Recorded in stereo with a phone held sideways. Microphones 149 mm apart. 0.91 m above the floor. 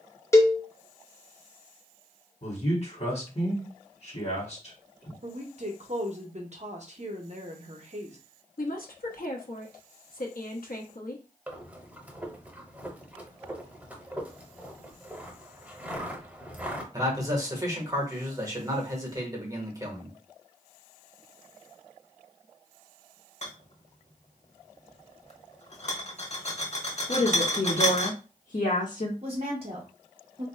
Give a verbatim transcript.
Will you trust me? She asked. Her weekday clothes had been tossed here and there in her haste. We must prepare for it, said Anne tranquilly. Had I possessed sufficient cartridges, I should not have hesitated to begin the killing. What is it, Theodora? He asked him. It was Manto.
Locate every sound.
0.3 s a cowbell: 20° left (ahead or behind), 0.6 m
2.4 s a man speaking: 45° left (ahead or behind), 1.5 m
5.2 s a woman speaking: 50° right (ahead or behind), 0.9 m
8.6 s a woman speaking: 75° left (ahead or behind), 0.9 m
11.5 s breathing: 10° right (ahead or behind), 0.8 m
16.9 s a man speaking: 25° right (ahead or behind), 1.3 m
23.4 s a rattle: 50° left (ahead or behind), 0.9 m
27.1 s a woman speaking: 60° left (ahead or behind), 1.5 m
29.2 s a woman speaking: 45° right (ahead or behind), 0.9 m